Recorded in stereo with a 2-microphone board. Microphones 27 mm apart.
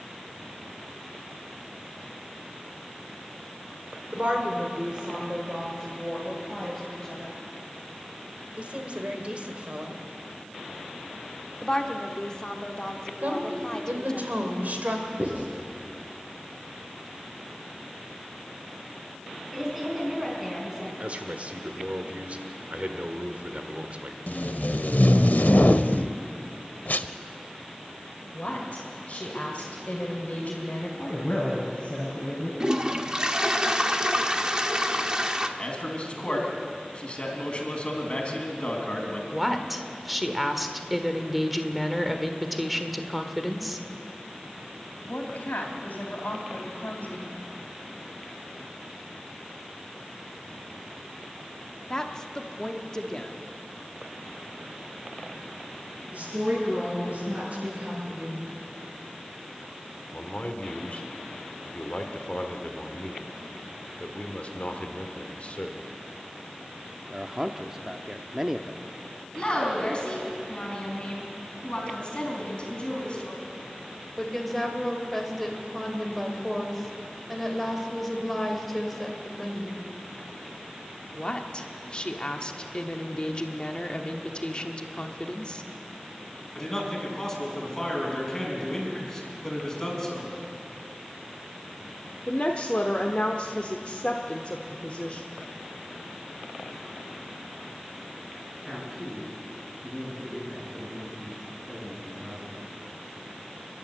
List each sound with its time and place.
4.1 s a woman speaking: 50° right (ahead or behind), 2 m; by 7.4 s 5° left (ahead or behind), 4.5 m
8.6 s a woman speaking: 45° right (ahead or behind), 2 m
11.6 s a woman speaking: 25° left (ahead or behind), 1.5 m
13.2 s a woman speaking: 65° right (ahead or behind), 2.5 m
15.2 s writing: 50° right (ahead or behind), 8.5 m
19.5 s a woman speaking: 5° right (ahead or behind), 5.5 m
21.0 s a man speaking: 50° right (ahead or behind), 1.6 m
24.3 s tape being pulled: 80° left, 0.7 m
28.3 s a woman speaking: 45° left (ahead or behind), 2.5 m
31.0 s a man speaking: 35° left (ahead or behind), 3.5 m
32.6 s a toilet flushing: 25° right (ahead or behind), 1.1 m
35.6 s a man speaking: 40° left (ahead or behind), 3.5 m
39.3 s a woman speaking: 5° right (ahead or behind), 1.6 m
45.0 s a woman speaking: 75° left (ahead or behind), 3 m
51.9 s a woman speaking: 20° left (ahead or behind), 1.1 m
56.1 s a woman speaking: 45° right (ahead or behind), 9.5 m
60.1 s a man speaking: 50° left (ahead or behind), 2.0 m
67.1 s a man speaking: 20° right (ahead or behind), 0.7 m
69.3 s a woman speaking: 30° left (ahead or behind), 4.5 m
74.2 s a woman speaking: centre (ahead or behind), 2.5 m
81.2 s a woman speaking: 35° left (ahead or behind), 1.4 m
86.5 s a man speaking: 15° left (ahead or behind), 5.5 m
92.3 s a woman speaking: 45° left (ahead or behind), 1.1 m
98.6 s a man speaking: 10° right (ahead or behind), 6 m